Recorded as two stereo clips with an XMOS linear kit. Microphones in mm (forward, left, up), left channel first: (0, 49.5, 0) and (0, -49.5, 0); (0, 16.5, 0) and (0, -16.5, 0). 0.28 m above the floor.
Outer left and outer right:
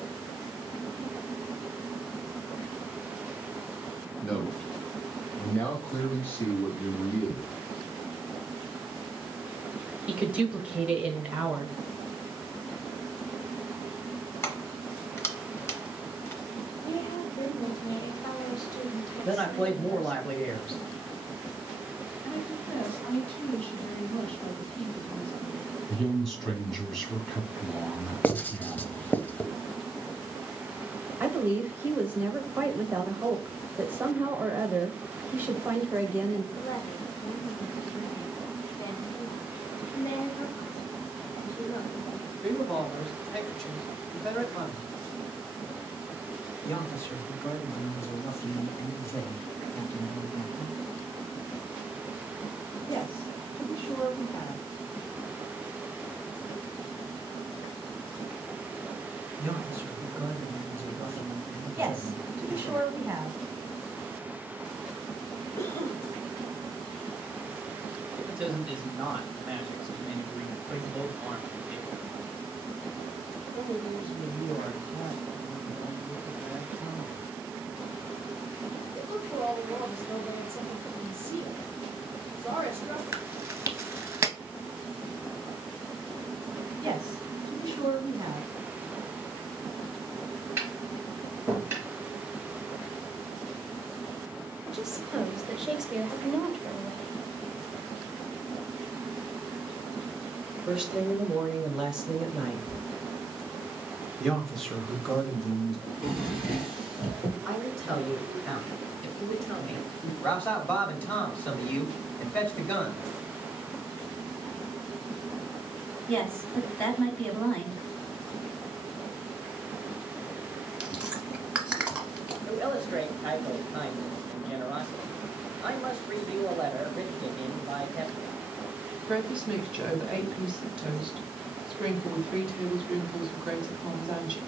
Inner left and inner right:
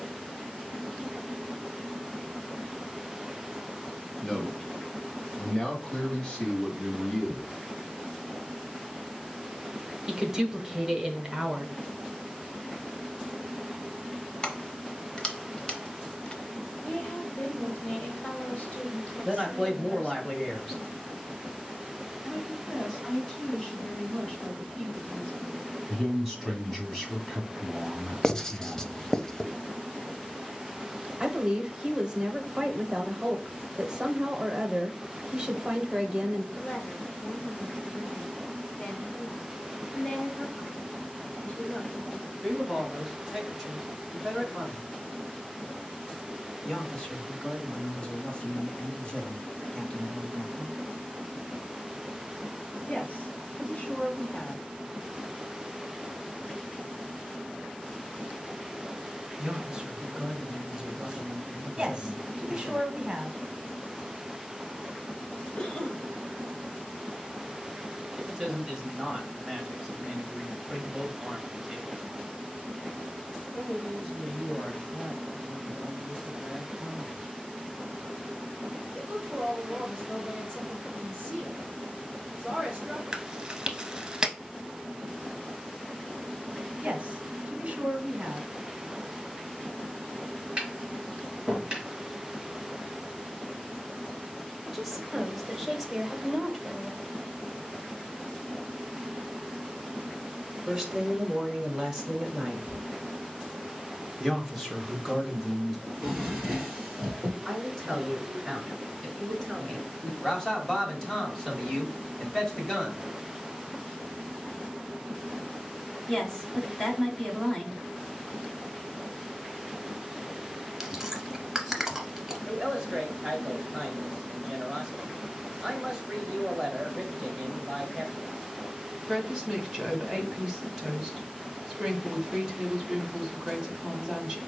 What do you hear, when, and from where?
4.2 s a man speaking: 10° left (ahead or behind), 1.6 m; by 7.5 s 25° left (ahead or behind), 1.7 m
10.1 s a woman speaking: 10° right (ahead or behind), 1.2 m
14.4 s keys jangling: 25° left (ahead or behind), 0.8 m
16.9 s a woman speaking: 40° left (ahead or behind), 1.7 m
19.2 s a man speaking: 10° left (ahead or behind), 1.0 m
22.2 s a woman speaking: 10° left (ahead or behind), 2.5 m
25.9 s a man speaking: 5° left (ahead or behind), 2.0 m
28.2 s writing: 20° left (ahead or behind), 0.5 m
31.2 s a woman speaking: 20° right (ahead or behind), 1.0 m
36.5 s a woman speaking: 35° left (ahead or behind), 1.3 m
42.4 s a man speaking: 5° left (ahead or behind), 1.8 m
46.6 s a man speaking: 30° left (ahead or behind), 1.2 m
52.9 s a woman speaking: 35° left (ahead or behind), 1.4 m
59.4 s a man speaking: 20° right (ahead or behind), 1.2 m
61.8 s a woman speaking: 20° right (ahead or behind), 1.1 m
65.6 s a cough: 25° left (ahead or behind), 1.1 m
68.2 s a man speaking: 10° right (ahead or behind), 1.7 m
73.5 s a man speaking: 15° left (ahead or behind), 1.8 m
78.9 s a woman speaking: 30° right (ahead or behind), 2.5 m
83.1 s chewing: 25° right (ahead or behind), 0.8 m
86.8 s a woman speaking: 30° right (ahead or behind), 1.2 m
90.6 s tapping: 25° right (ahead or behind), 3.5 m
94.7 s a woman speaking: 5° right (ahead or behind), 1.0 m
100.7 s a woman speaking: 5° right (ahead or behind), 1.4 m
102.7 s knocking: centre (ahead or behind), 2.0 m
104.2 s a man speaking: 5° left (ahead or behind), 1.0 m
105.9 s a drawer: 10° right (ahead or behind), 1.8 m
107.5 s a woman speaking: 5° left (ahead or behind), 2.5 m
110.2 s a man speaking: 15° left (ahead or behind), 1.4 m
116.1 s a woman speaking: 10° left (ahead or behind), 2 m
120.8 s chewing: 10° right (ahead or behind), 1.0 m
122.5 s a man speaking: 10° right (ahead or behind), 1.6 m
129.1 s a woman speaking: 10° right (ahead or behind), 1.8 m